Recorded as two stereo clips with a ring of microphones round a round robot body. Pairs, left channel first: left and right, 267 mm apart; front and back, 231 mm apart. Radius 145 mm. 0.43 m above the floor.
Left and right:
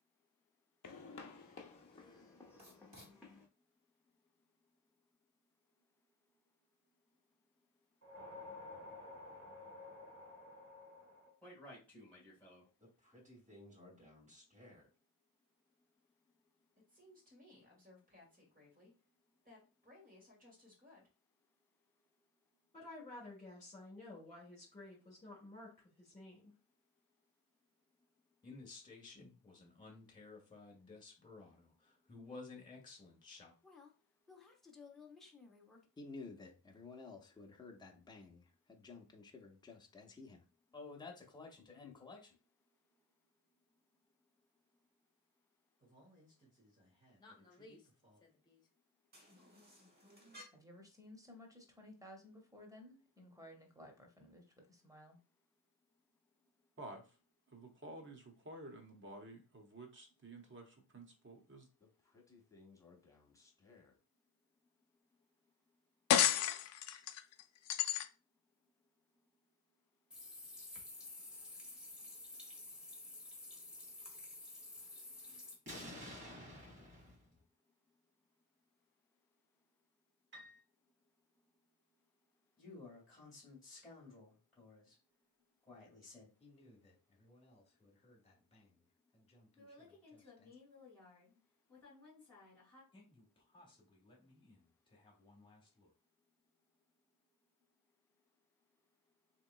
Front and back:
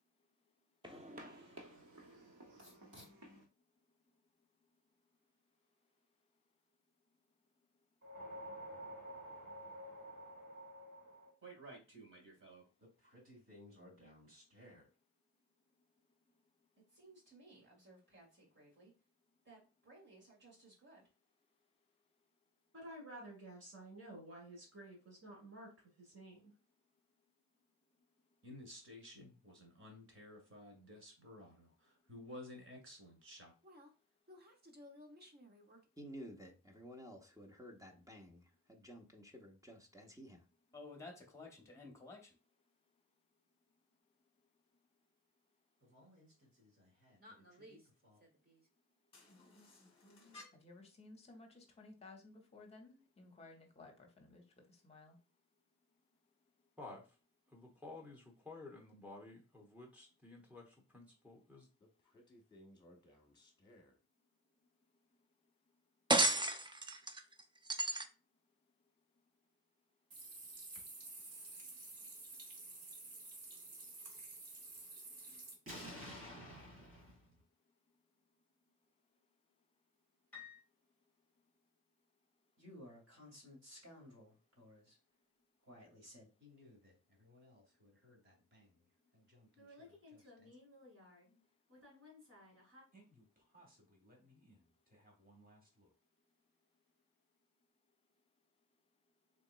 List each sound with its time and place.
0.8 s footsteps: 115° left, 0.7 m; by 3.5 s straight behind, 1.5 m
2.6 s writing: 145° right, 3 m
8.0 s a whoosh: 140° right, 3 m
11.4 s a man speaking: 175° left, 2.5 m
12.8 s a man speaking: 150° right, 3 m
16.8 s a woman speaking: 145° right, 2.5 m
22.7 s a woman speaking: 165° left, 2 m
28.4 s a man speaking: 160° left, 2 m
33.6 s a woman speaking: straight behind, 1.0 m
36.0 s a man speaking: 135° left, 0.8 m
40.7 s a man speaking: 55° left, 1.1 m
45.8 s a man speaking: 145° right, 1.7 m
47.2 s a woman speaking: 160° left, 1.3 m
49.1 s a chime: 55° right, 1.3 m
50.5 s a woman speaking: 25° right, 0.9 m
56.8 s a man speaking: 100° right, 1.0 m
61.8 s a man speaking: 30° left, 1.2 m
66.1 s breaking glass: 110° left, 0.5 m
70.1 s a running tap: 175° right, 1.2 m
75.7 s an explosion: 140° right, 1.8 m
80.3 s a piano: 80° right, 1.6 m
82.6 s a man speaking: straight behind, 2.5 m
86.4 s a man speaking: 155° left, 1.6 m
89.6 s a woman speaking: 175° left, 2.5 m
92.9 s a man speaking: 155° left, 1.7 m